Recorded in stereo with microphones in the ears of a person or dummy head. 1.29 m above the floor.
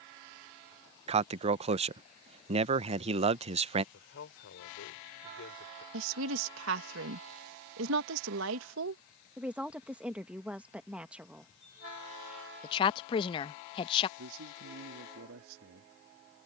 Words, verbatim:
caught the girl closer. Never had he loved his friend. My sweetest Catherine, is not this delightful? The result of this interview was but natural. The trapped prisoner had shot. This is the meaning of what I say.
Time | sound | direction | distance
1.1 | a man speaking | 35° right (ahead or behind) | ?
3.9 | a man speaking | 70° left (ahead or behind) | ?
5.9 | a woman speaking | 75° right (ahead or behind) | ?
9.4 | a woman speaking | 5° right (ahead or behind) | ?
12.6 | a woman speaking | 30° left (ahead or behind) | ?
14.2 | a man speaking | 80° right | ?